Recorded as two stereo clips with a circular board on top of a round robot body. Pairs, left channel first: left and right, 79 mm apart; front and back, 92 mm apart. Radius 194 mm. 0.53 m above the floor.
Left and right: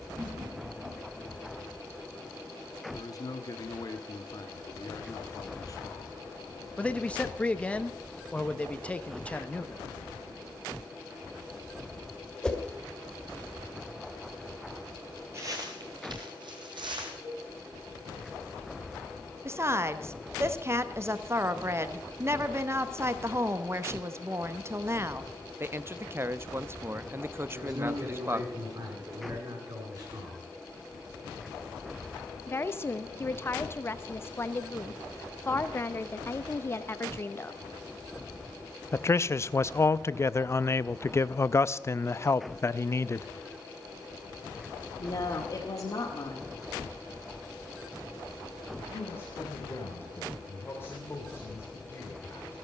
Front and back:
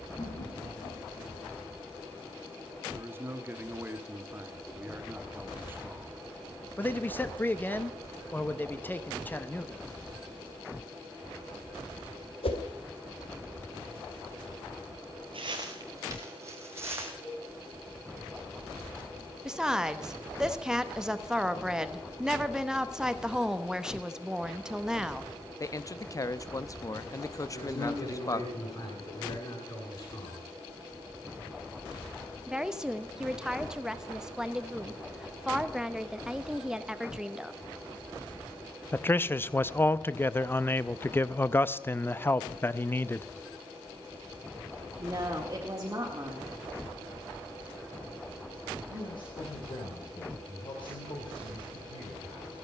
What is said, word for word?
There is no getting away from the fact that we are here upon this shore. Were they to be set free again, or would they be taken to Chattanooga? Besides, this cat is a thoroughbred, never been outside the home where she was born till now. They entered the carriage once more, and the coachman mounted his box. Very soon, he retired to rest in a splendid room, far grander than anything he had ever dreamed of. Patricius was altogether unable to give Augustine the help that he needed. No, it was not mine.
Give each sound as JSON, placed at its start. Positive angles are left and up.
{"t": 0.2, "sound": "laughter", "azimuth_deg": -20, "distance_m": 5.5}
{"t": 2.9, "sound": "a man speaking", "azimuth_deg": 120, "distance_m": 1.7}
{"t": 6.8, "sound": "a man speaking", "azimuth_deg": 40, "distance_m": 1.4}
{"t": 12.4, "sound": "a whoosh", "azimuth_deg": 10, "distance_m": 2.0}
{"t": 15.3, "sound": "footsteps", "azimuth_deg": -155, "distance_m": 0.6}
{"t": 17.2, "sound": "a cowbell", "azimuth_deg": 30, "distance_m": 7.0}
{"t": 19.4, "sound": "a woman speaking", "azimuth_deg": -100, "distance_m": 1.3}
{"t": 25.6, "sound": "a man speaking", "azimuth_deg": -40, "distance_m": 0.9}
{"t": 27.5, "sound": "a man speaking", "azimuth_deg": -50, "distance_m": 8.0}
{"t": 32.5, "sound": "a woman speaking", "azimuth_deg": 105, "distance_m": 1.2}
{"t": 38.9, "sound": "a man speaking", "azimuth_deg": 55, "distance_m": 0.7}
{"t": 45.0, "sound": "a woman speaking", "azimuth_deg": 125, "distance_m": 2.0}
{"t": 48.9, "sound": "a man speaking", "azimuth_deg": 30, "distance_m": 3.5}